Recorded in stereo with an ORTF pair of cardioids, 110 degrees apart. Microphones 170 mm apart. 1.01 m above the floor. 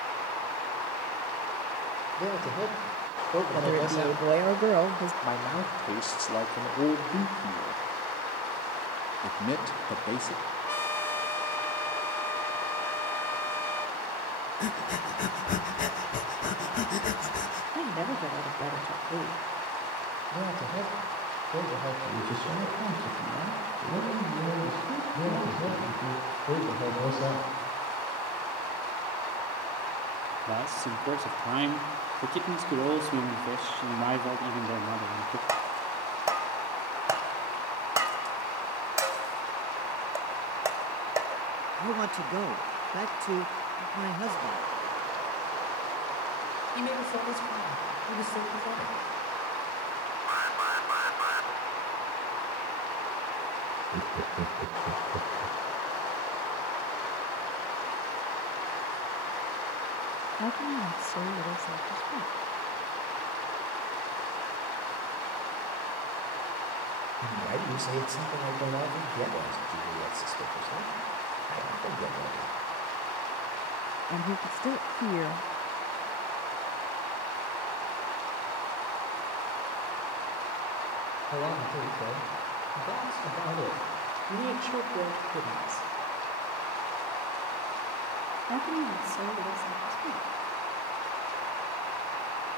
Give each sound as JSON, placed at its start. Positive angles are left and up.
{"t": 2.2, "sound": "a man speaking", "azimuth_deg": -5, "distance_m": 3.5}
{"t": 3.5, "sound": "a man speaking", "azimuth_deg": -50, "distance_m": 1.0}
{"t": 5.2, "sound": "a man speaking", "azimuth_deg": 35, "distance_m": 2.0}
{"t": 9.2, "sound": "a man speaking", "azimuth_deg": 30, "distance_m": 2.0}
{"t": 10.7, "sound": "a trumpet", "azimuth_deg": 15, "distance_m": 1.5}
{"t": 14.6, "sound": "breathing", "azimuth_deg": 50, "distance_m": 1.6}
{"t": 17.7, "sound": "a woman speaking", "azimuth_deg": -10, "distance_m": 2.5}
{"t": 20.3, "sound": "a man speaking", "azimuth_deg": -25, "distance_m": 4.5}
{"t": 22.1, "sound": "a man speaking", "azimuth_deg": -25, "distance_m": 5.5}
{"t": 25.1, "sound": "a man speaking", "azimuth_deg": 25, "distance_m": 6.0}
{"t": 30.5, "sound": "a man speaking", "azimuth_deg": -45, "distance_m": 2.5}
{"t": 35.5, "sound": "tapping", "azimuth_deg": -15, "distance_m": 3.5}
{"t": 41.8, "sound": "a man speaking", "azimuth_deg": -55, "distance_m": 1.0}
{"t": 46.8, "sound": "a woman speaking", "azimuth_deg": 60, "distance_m": 5.0}
{"t": 50.3, "sound": "an alarm", "azimuth_deg": -15, "distance_m": 3.0}
{"t": 53.9, "sound": "laughter", "azimuth_deg": -65, "distance_m": 0.5}
{"t": 60.4, "sound": "a woman speaking", "azimuth_deg": 35, "distance_m": 0.9}
{"t": 67.2, "sound": "a man speaking", "azimuth_deg": -55, "distance_m": 5.0}
{"t": 74.1, "sound": "a woman speaking", "azimuth_deg": 60, "distance_m": 0.5}
{"t": 81.3, "sound": "a man speaking", "azimuth_deg": 25, "distance_m": 4.5}
{"t": 84.3, "sound": "a woman speaking", "azimuth_deg": -55, "distance_m": 4.0}
{"t": 88.5, "sound": "a woman speaking", "azimuth_deg": -40, "distance_m": 3.0}